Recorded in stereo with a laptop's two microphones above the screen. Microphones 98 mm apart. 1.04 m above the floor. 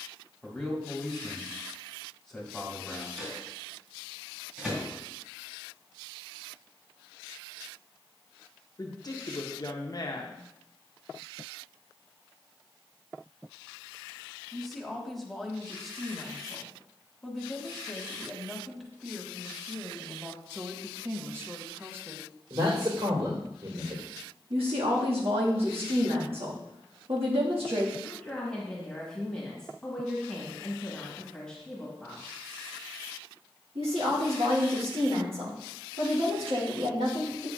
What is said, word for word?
A real policeman, said Father Brown. Ridiculous young man. You see all these volumes of steam rifle. Well, they demonstrate that we had nothing to fear from the fury of a lock, so it became a sort of household. That's the problem, isn't it? You see all these volumes of steam, Axel. Well, they demonstrate... After I had been there a few minutes, a waiter came and put on a fresh tablecloth. You see all these volumes of steam, Axel. Well, they demonstrate that we have nothing to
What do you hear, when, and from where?
0.4 s a man speaking: 5° left (ahead or behind), 1.5 m
3.2 s a microwave: 15° right (ahead or behind), 2.5 m
8.8 s a woman speaking: 40° left (ahead or behind), 0.7 m
14.5 s a woman speaking: centre (ahead or behind), 1.4 m
20.5 s a woman speaking: 25° right (ahead or behind), 1.0 m
22.5 s a man speaking: 60° right (ahead or behind), 3 m
24.5 s a woman speaking: 75° right (ahead or behind), 1.8 m
28.0 s a woman speaking: 5° left (ahead or behind), 1.4 m
33.8 s a woman speaking: 70° right (ahead or behind), 1.9 m